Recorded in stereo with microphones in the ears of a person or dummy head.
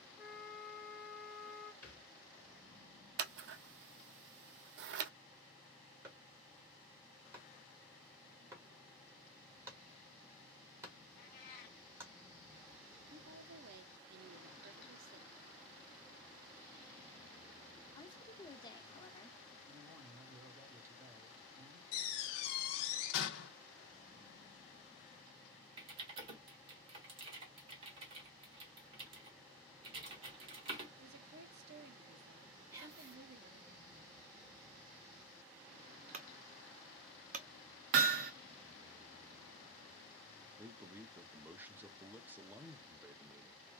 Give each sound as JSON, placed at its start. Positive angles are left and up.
{"t": 0.2, "sound": "a flute", "side_deg": 45, "distance_m": 1.0}
{"t": 1.8, "sound": "a thud", "side_deg": 15, "distance_m": 1.6}
{"t": 3.2, "sound": "scissors", "side_deg": -60, "distance_m": 0.6}
{"t": 6.0, "sound": "chopping", "side_deg": -15, "distance_m": 1.7}
{"t": 11.2, "sound": "a cat meowing", "side_deg": 45, "distance_m": 0.8}
{"t": 13.1, "sound": "a woman speaking", "side_deg": -60, "distance_m": 0.9}
{"t": 17.9, "sound": "a woman speaking", "side_deg": 20, "distance_m": 0.8}
{"t": 19.7, "sound": "a man speaking", "side_deg": -15, "distance_m": 2.0}
{"t": 21.9, "sound": "a door slam", "side_deg": 75, "distance_m": 1.1}
{"t": 25.8, "sound": "typing on a keyboard", "side_deg": -30, "distance_m": 1.4}
{"t": 31.0, "sound": "a woman speaking", "side_deg": -55, "distance_m": 0.9}
{"t": 32.7, "sound": "whispering", "side_deg": -20, "distance_m": 3.0}
{"t": 36.1, "sound": "a clunk", "side_deg": -45, "distance_m": 0.5}
{"t": 37.9, "sound": "hammering", "side_deg": -50, "distance_m": 0.5}
{"t": 40.6, "sound": "a man speaking", "side_deg": -10, "distance_m": 0.7}